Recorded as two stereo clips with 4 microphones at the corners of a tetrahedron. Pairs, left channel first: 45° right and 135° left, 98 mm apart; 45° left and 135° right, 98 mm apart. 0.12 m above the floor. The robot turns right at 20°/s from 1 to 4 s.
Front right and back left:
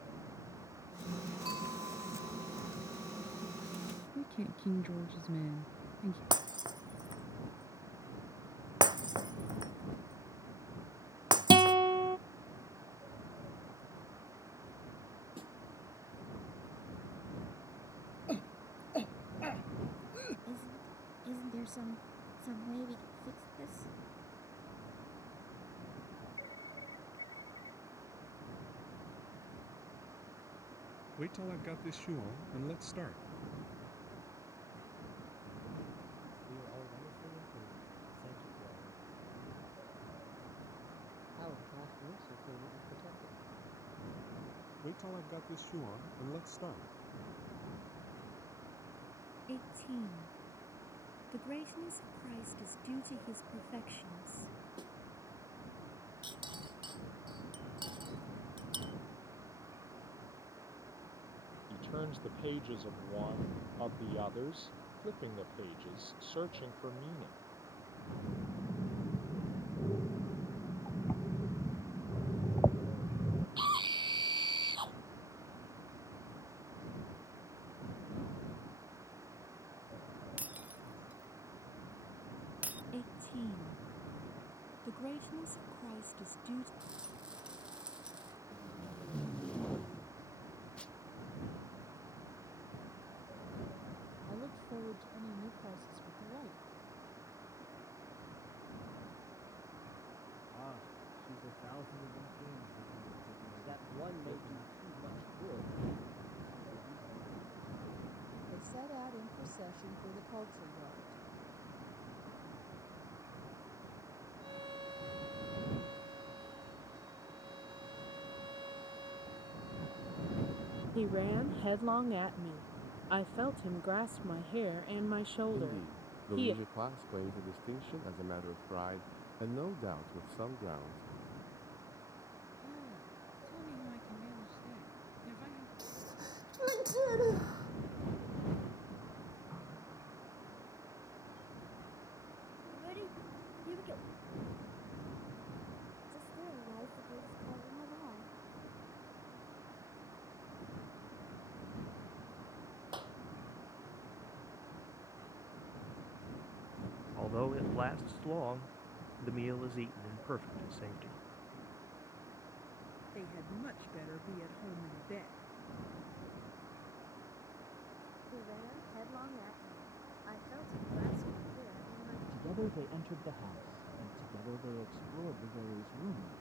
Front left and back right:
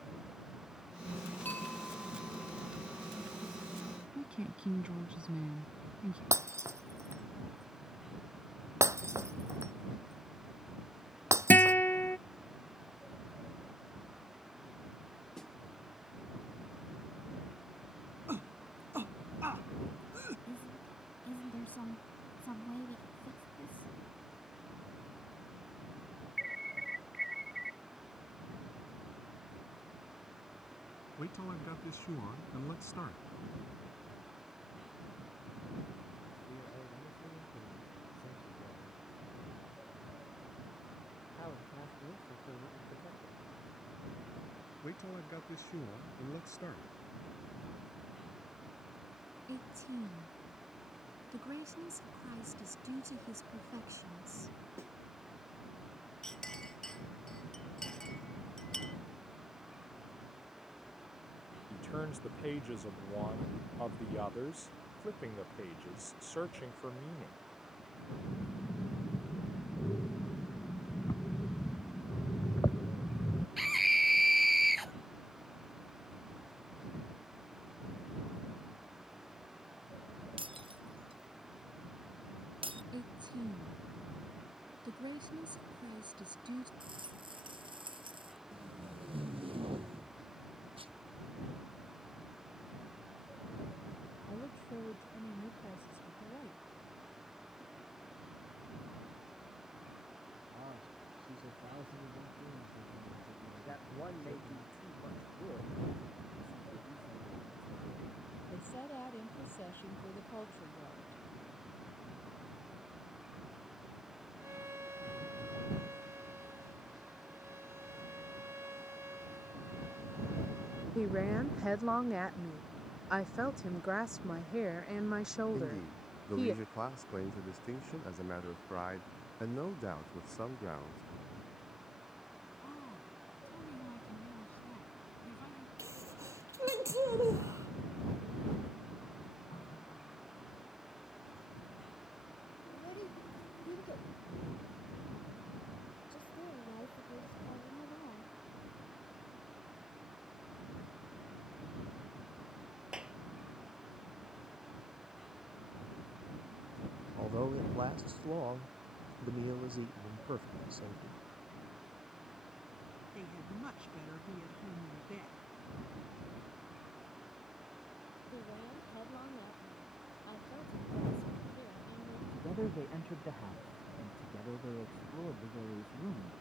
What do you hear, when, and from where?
1.4 s a bell: 115° left; by 2.7 s 140° left
4.2 s a woman speaking: 85° right
6.3 s breaking glass: 170° left
11.5 s a guitar: 115° left
15.4 s a snare drum: 130° left
18.3 s a shout: 100° right
20.5 s a woman speaking: 65° left
26.4 s an alarm: 45° right
31.2 s a man speaking: 50° left
36.5 s a man speaking: 75° left
41.4 s a man speaking: 100° left
44.8 s a man speaking: straight ahead
49.5 s a woman speaking: 100° right
54.8 s a snare drum: 165° left
56.2 s a clink: 130° left
61.7 s a man speaking: 135° left
68.3 s breathing: straight ahead
73.6 s a scream: 135° left
80.4 s breaking glass: 155° right
82.9 s a woman speaking: 110° right
86.8 s a rattle: 145° right
88.5 s tape being pulled: 125° right
94.3 s a woman speaking: 105° left
100.5 s a man speaking: 120° right
103.7 s a man speaking: 110° left
108.5 s a woman speaking: 110° left
114.4 s a violin: 160° left
121.0 s a woman speaking: 140° left
125.5 s a man speaking: 130° left
132.6 s a woman speaking: 85° left
135.8 s a sneeze: 170° left
139.5 s a running tap: 60° left
142.7 s a child speaking: 70° left
146.1 s a woman speaking: 70° left
152.9 s a clap: 145° left
157.2 s a man speaking: 145° right
163.1 s a woman speaking: 70° right
168.3 s a woman speaking: 90° left
172.3 s a man speaking: 120° left